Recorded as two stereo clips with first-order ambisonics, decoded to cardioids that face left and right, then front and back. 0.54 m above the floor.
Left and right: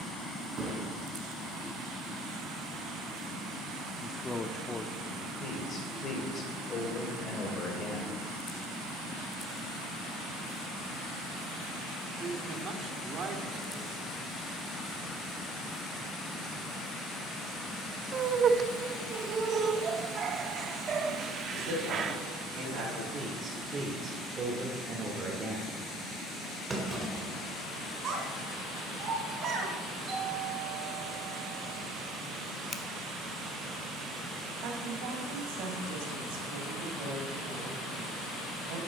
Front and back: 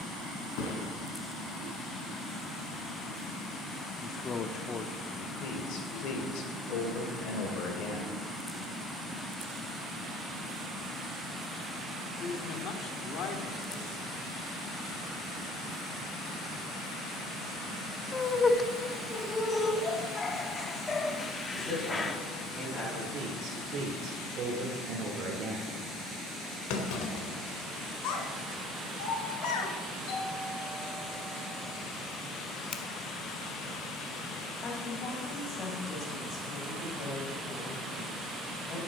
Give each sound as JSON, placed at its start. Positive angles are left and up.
{"t": 0.6, "sound": "a thud", "azimuth_deg": -20, "distance_m": 3.0}
{"t": 4.0, "sound": "a man speaking", "azimuth_deg": 30, "distance_m": 0.6}
{"t": 5.4, "sound": "a man speaking", "azimuth_deg": 30, "distance_m": 2.5}
{"t": 12.2, "sound": "a man speaking", "azimuth_deg": -40, "distance_m": 1.4}
{"t": 18.1, "sound": "laughter", "azimuth_deg": -65, "distance_m": 0.6}
{"t": 21.5, "sound": "a man speaking", "azimuth_deg": -80, "distance_m": 5.5}
{"t": 23.1, "sound": "a man speaking", "azimuth_deg": -150, "distance_m": 1.5}
{"t": 26.7, "sound": "a clunk", "azimuth_deg": -15, "distance_m": 1.9}
{"t": 28.0, "sound": "a child speaking", "azimuth_deg": -30, "distance_m": 3.0}
{"t": 30.1, "sound": "a doorbell", "azimuth_deg": -30, "distance_m": 5.0}
{"t": 32.7, "sound": "a finger snap", "azimuth_deg": 35, "distance_m": 0.8}
{"t": 34.6, "sound": "a woman speaking", "azimuth_deg": -60, "distance_m": 2.5}